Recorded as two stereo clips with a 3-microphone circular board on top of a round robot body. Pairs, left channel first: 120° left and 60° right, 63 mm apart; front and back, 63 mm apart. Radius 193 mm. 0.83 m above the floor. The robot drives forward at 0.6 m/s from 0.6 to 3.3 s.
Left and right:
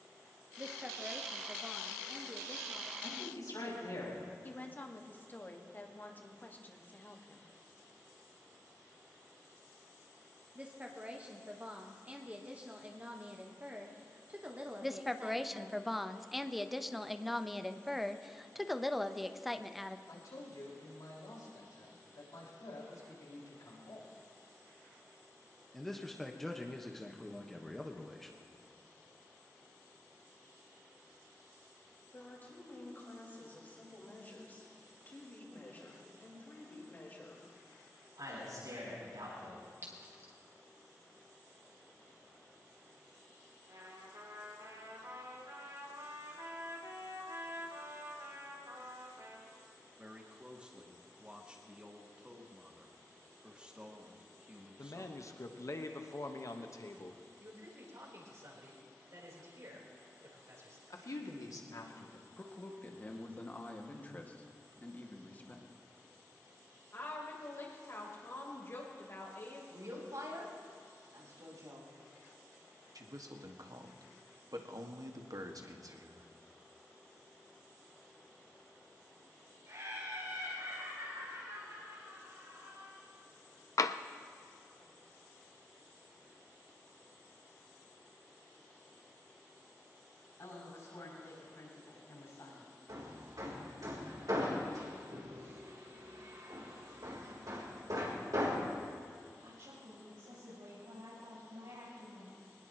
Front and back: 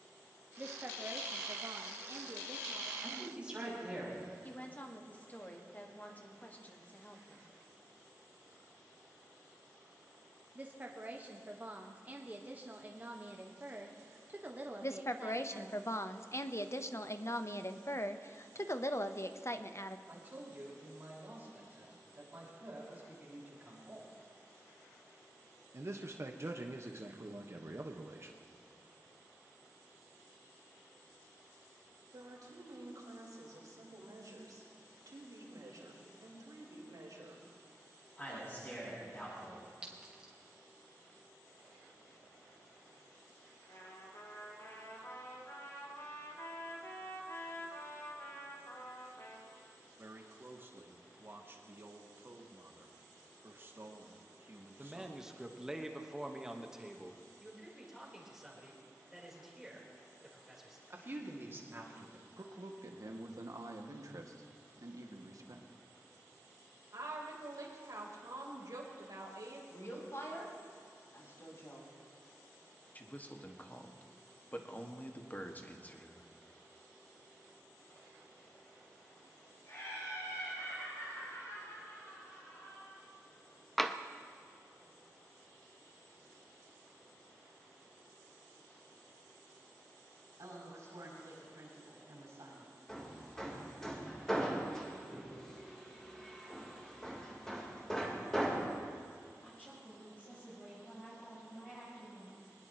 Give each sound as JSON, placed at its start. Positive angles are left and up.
{"t": 0.6, "sound": "a woman speaking", "azimuth_deg": -115, "distance_m": 1.1}
{"t": 3.0, "sound": "a woman speaking", "azimuth_deg": 110, "distance_m": 6.0}
{"t": 4.4, "sound": "a woman speaking", "azimuth_deg": 65, "distance_m": 1.8}
{"t": 10.6, "sound": "a woman speaking", "azimuth_deg": -120, "distance_m": 1.5}
{"t": 14.8, "sound": "a woman speaking", "azimuth_deg": 30, "distance_m": 1.1}
{"t": 20.1, "sound": "a man speaking", "azimuth_deg": 125, "distance_m": 5.0}
{"t": 25.7, "sound": "a man speaking", "azimuth_deg": -155, "distance_m": 1.4}
{"t": 32.1, "sound": "a woman speaking", "azimuth_deg": 180, "distance_m": 4.5}
{"t": 38.2, "sound": "a man speaking", "azimuth_deg": -60, "distance_m": 8.0}
{"t": 39.8, "sound": "a clink", "azimuth_deg": -105, "distance_m": 3.0}
{"t": 43.7, "sound": "a trumpet", "azimuth_deg": -35, "distance_m": 3.0}
{"t": 50.0, "sound": "a man speaking", "azimuth_deg": -130, "distance_m": 2.5}
{"t": 54.8, "sound": "a man speaking", "azimuth_deg": 100, "distance_m": 1.4}
{"t": 57.4, "sound": "a man speaking", "azimuth_deg": -95, "distance_m": 4.0}
{"t": 60.9, "sound": "a woman speaking", "azimuth_deg": 130, "distance_m": 2.5}
{"t": 62.4, "sound": "a man speaking", "azimuth_deg": 180, "distance_m": 2.0}
{"t": 66.9, "sound": "a woman speaking", "azimuth_deg": 170, "distance_m": 4.0}
{"t": 69.7, "sound": "a woman speaking", "azimuth_deg": -35, "distance_m": 5.5}
{"t": 73.0, "sound": "a man speaking", "azimuth_deg": -60, "distance_m": 1.9}
{"t": 79.7, "sound": "laughter", "azimuth_deg": -25, "distance_m": 6.5}
{"t": 83.8, "sound": "tapping", "azimuth_deg": 90, "distance_m": 0.6}
{"t": 90.4, "sound": "a woman speaking", "azimuth_deg": 165, "distance_m": 7.0}
{"t": 92.9, "sound": "hammering", "azimuth_deg": -80, "distance_m": 4.0}
{"t": 99.4, "sound": "a woman speaking", "azimuth_deg": -65, "distance_m": 5.5}